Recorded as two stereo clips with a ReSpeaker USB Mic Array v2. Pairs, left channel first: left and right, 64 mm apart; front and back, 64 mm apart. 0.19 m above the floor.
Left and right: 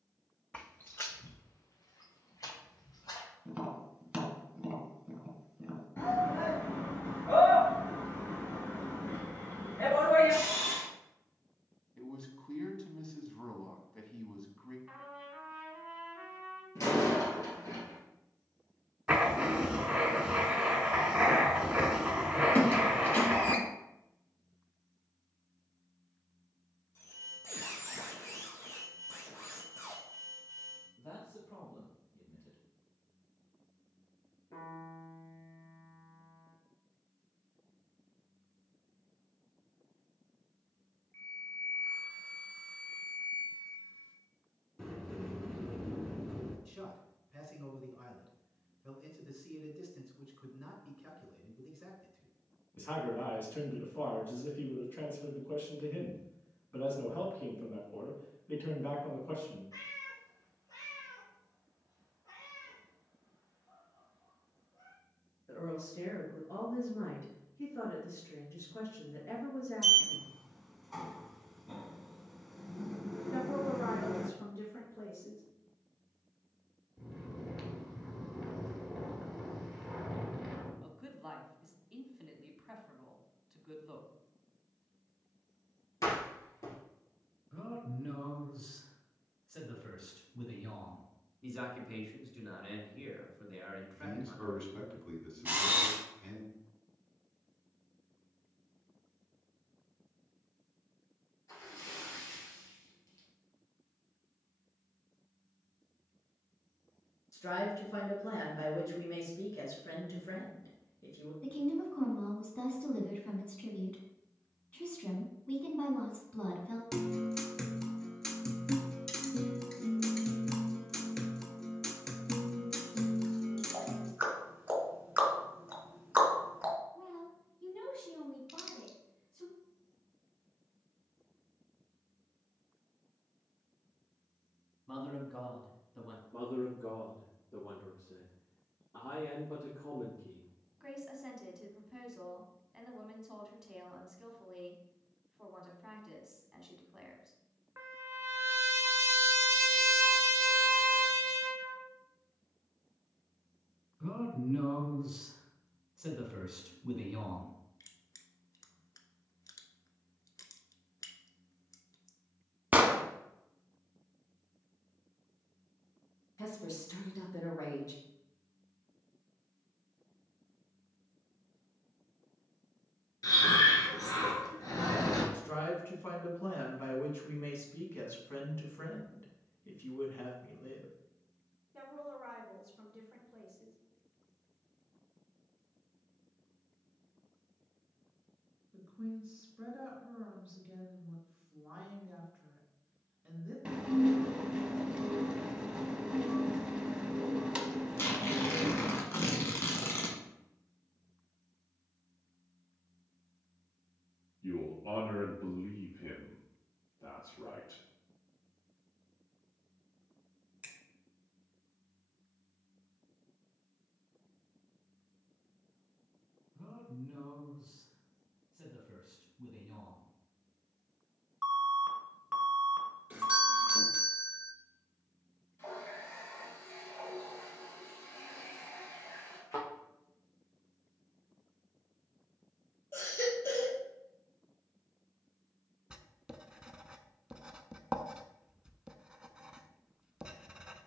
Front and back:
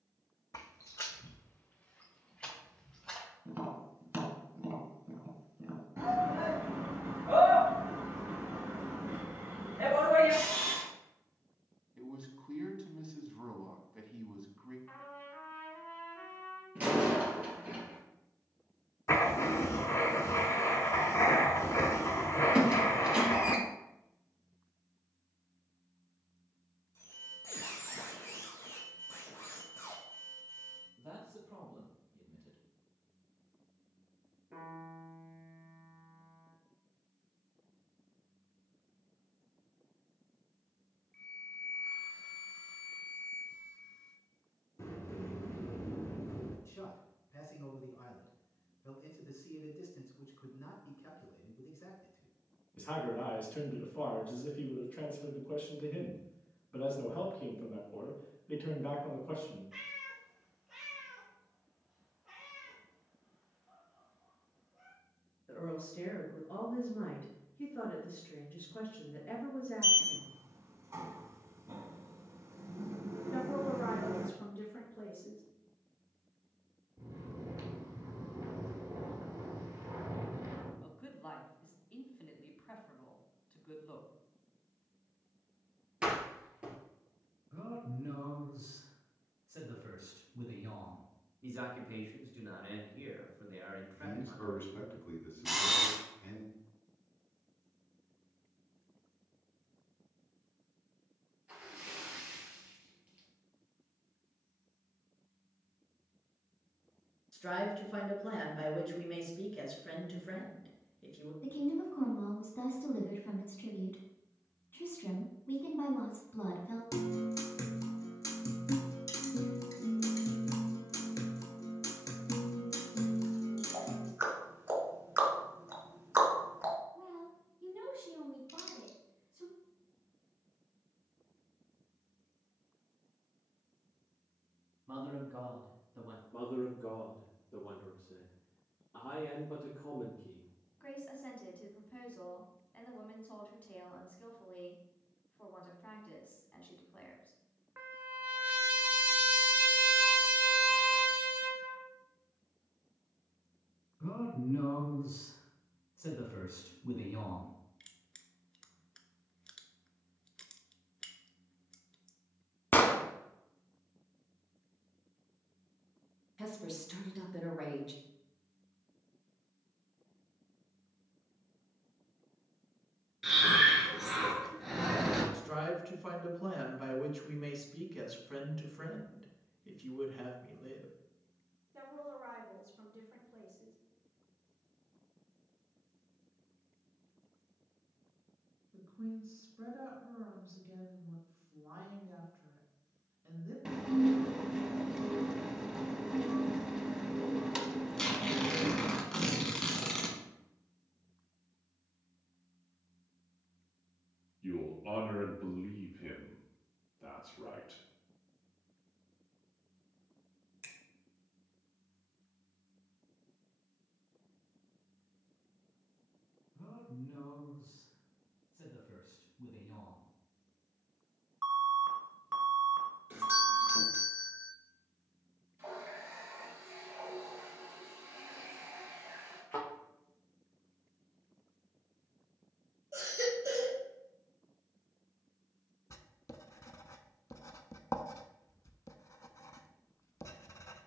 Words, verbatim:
It was clear to Missus Verloc that he was great. That's a problem, he admitted. Shot, passing over the islet, fell into the sea at a distance which could not be calculated with exactitude. His haggard eyes turned to Defarge as if he would have transferred the question to him, but as no help came from that quarter, they turned back on the questioner. The Earl stared with all his might. He thought it the strangest question that ever was asked him. Several arrivals from different places. A good life is infinitely preferable to good looks. God knows, said the first, with a yawn. These occupations do not end here, for they are intrepid. These are respectively the sagacious and... Strive to find a plan by which we may speak as friend to friend. If you... The kingdom of Cornwall was thus delivered from its tribute. Tristram, weakened by loss of blood, fell... Well, you know she only bought it, so... Mother of God, the one... Mother of God, the Wanderer said, I am but a common king. Grace assented to the proposal, and the woman told her tale unskillfully, for want of practice, as she declares. God knows, said the first, with a yawn. Hesper started up in a rage. Strive to find a plan by which we may speak as friend to friend, if you would have me live. Several arrivals from different places. The queen spread out her arms again and went flying after it. And then... You'll honor and believe him. That's right. God knows, said the first, with a yawn.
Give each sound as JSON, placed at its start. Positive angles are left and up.
{"t": 0.5, "sound": "footsteps", "azimuth_deg": 20, "distance_m": 0.7}
{"t": 3.5, "sound": "tapping", "azimuth_deg": -155, "distance_m": 1.8}
{"t": 6.0, "sound": "a shout", "azimuth_deg": 140, "distance_m": 3.0}
{"t": 10.3, "sound": "a camera shutter", "azimuth_deg": 70, "distance_m": 2.0}
{"t": 12.0, "sound": "a man speaking", "azimuth_deg": 140, "distance_m": 1.1}
{"t": 14.9, "sound": "a trumpet", "azimuth_deg": -20, "distance_m": 1.5}
{"t": 16.8, "sound": "a door slam", "azimuth_deg": 115, "distance_m": 3.0}
{"t": 19.1, "sound": "writing", "azimuth_deg": -20, "distance_m": 0.9}
{"t": 22.6, "sound": "a squeak", "azimuth_deg": 125, "distance_m": 1.1}
{"t": 26.9, "sound": "a squeak", "azimuth_deg": 45, "distance_m": 1.6}
{"t": 31.0, "sound": "a man speaking", "azimuth_deg": 135, "distance_m": 3.5}
{"t": 34.5, "sound": "a piano", "azimuth_deg": 115, "distance_m": 3.0}
{"t": 41.1, "sound": "a flute", "azimuth_deg": 60, "distance_m": 0.8}
{"t": 44.8, "sound": "a sliding door", "azimuth_deg": 10, "distance_m": 1.8}
{"t": 46.6, "sound": "a man speaking", "azimuth_deg": -5, "distance_m": 2.0}
{"t": 52.8, "sound": "a man speaking", "azimuth_deg": 55, "distance_m": 2.0}
{"t": 59.7, "sound": "a cat meowing", "azimuth_deg": 95, "distance_m": 2.0}
{"t": 65.5, "sound": "a woman speaking", "azimuth_deg": 55, "distance_m": 3.0}
{"t": 69.8, "sound": "a sliding door", "azimuth_deg": 180, "distance_m": 0.7}
{"t": 73.3, "sound": "a woman speaking", "azimuth_deg": 55, "distance_m": 2.0}
{"t": 77.0, "sound": "snoring", "azimuth_deg": 175, "distance_m": 2.0}
{"t": 80.8, "sound": "a man speaking", "azimuth_deg": -20, "distance_m": 1.0}
{"t": 86.0, "sound": "a door slam", "azimuth_deg": 110, "distance_m": 3.0}
{"t": 87.5, "sound": "a man speaking", "azimuth_deg": 165, "distance_m": 2.5}
{"t": 91.4, "sound": "a man speaking", "azimuth_deg": 175, "distance_m": 1.9}
{"t": 94.0, "sound": "a man speaking", "azimuth_deg": 15, "distance_m": 1.9}
{"t": 95.5, "sound": "a camera shutter", "azimuth_deg": -100, "distance_m": 0.9}
{"t": 101.5, "sound": "a splash", "azimuth_deg": 115, "distance_m": 2.0}
{"t": 107.3, "sound": "a man speaking", "azimuth_deg": 80, "distance_m": 3.0}
{"t": 111.4, "sound": "a woman speaking", "azimuth_deg": 30, "distance_m": 2.0}
{"t": 116.9, "sound": "a guitar", "azimuth_deg": 5, "distance_m": 0.9}
{"t": 123.7, "sound": "ticking", "azimuth_deg": -150, "distance_m": 1.5}
{"t": 127.0, "sound": "a woman speaking", "azimuth_deg": 145, "distance_m": 1.7}
{"t": 128.5, "sound": "crumpling", "azimuth_deg": -10, "distance_m": 0.8}
{"t": 134.9, "sound": "a man speaking", "azimuth_deg": 165, "distance_m": 1.3}
{"t": 136.3, "sound": "a man speaking", "azimuth_deg": 55, "distance_m": 3.5}
{"t": 140.8, "sound": "a woman speaking", "azimuth_deg": -20, "distance_m": 1.2}
{"t": 147.8, "sound": "a trumpet", "azimuth_deg": -135, "distance_m": 1.0}
{"t": 154.0, "sound": "a man speaking", "azimuth_deg": -15, "distance_m": 1.5}
{"t": 157.8, "sound": "crushing", "azimuth_deg": 75, "distance_m": 0.7}
{"t": 162.7, "sound": "an explosion", "azimuth_deg": -40, "distance_m": 0.7}
{"t": 166.4, "sound": "a woman speaking", "azimuth_deg": 95, "distance_m": 2.5}
{"t": 173.2, "sound": "breathing", "azimuth_deg": 95, "distance_m": 1.5}
{"t": 175.3, "sound": "a man speaking", "azimuth_deg": 95, "distance_m": 1.8}
{"t": 181.7, "sound": "a woman speaking", "azimuth_deg": -170, "distance_m": 1.8}
{"t": 188.7, "sound": "a woman speaking", "azimuth_deg": -165, "distance_m": 2.0}
{"t": 193.7, "sound": "dishes clattering", "azimuth_deg": -125, "distance_m": 0.8}
{"t": 198.0, "sound": "tearing paper", "azimuth_deg": 75, "distance_m": 1.3}
{"t": 204.4, "sound": "a man speaking", "azimuth_deg": 95, "distance_m": 3.5}
{"t": 210.6, "sound": "a finger snap", "azimuth_deg": -145, "distance_m": 1.2}
{"t": 216.6, "sound": "a man speaking", "azimuth_deg": -25, "distance_m": 1.7}
{"t": 221.4, "sound": "an alarm", "azimuth_deg": -150, "distance_m": 1.5}
{"t": 223.1, "sound": "a doorbell", "azimuth_deg": -140, "distance_m": 2.0}
{"t": 225.6, "sound": "a running tap", "azimuth_deg": 130, "distance_m": 2.5}
{"t": 229.5, "sound": "a thud", "azimuth_deg": 55, "distance_m": 2.5}
{"t": 232.9, "sound": "a baby crying", "azimuth_deg": 140, "distance_m": 1.7}
{"t": 235.9, "sound": "writing", "azimuth_deg": -20, "distance_m": 0.5}